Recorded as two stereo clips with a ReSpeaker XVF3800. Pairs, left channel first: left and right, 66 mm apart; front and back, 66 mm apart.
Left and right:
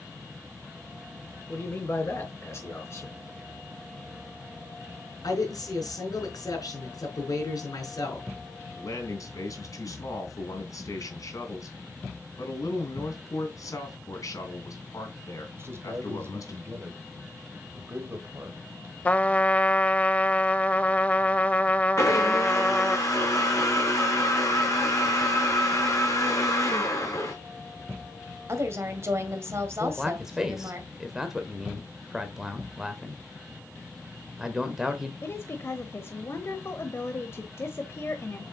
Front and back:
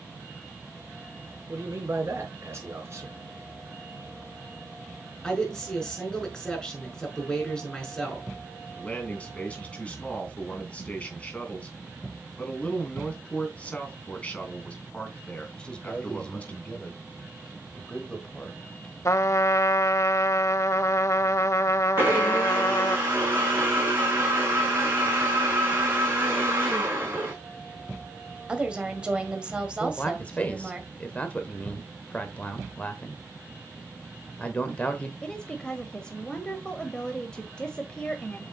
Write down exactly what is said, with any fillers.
What do you mean by that? Asked the officer. I didn't see a single exception except the waiters and myself. The landing space was too small for one of the station shuttles, but a little Northport-Southport shuttle was parked there after what must have been a group apart. Others are enjoying themselves oh, also, Black his face, if that's what you mean, cried Blount, laughing. I don't doubt he... It is because of his wonderful ability to disappear in an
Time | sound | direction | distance
1.5 | a man speaking | 135° left | 4 m
5.2 | a woman speaking | 80° left | 4.5 m
8.8 | a man speaking | 70° left | 3 m
15.6 | a man speaking | 70° right | 1.5 m
19.1 | a trumpet | 25° left | 0.6 m
22.0 | a blender | 125° left | 3.5 m
28.5 | a woman speaking | 110° right | 1.9 m
29.8 | a man speaking | 20° right | 1.5 m
35.2 | a woman speaking | 70° left | 1.2 m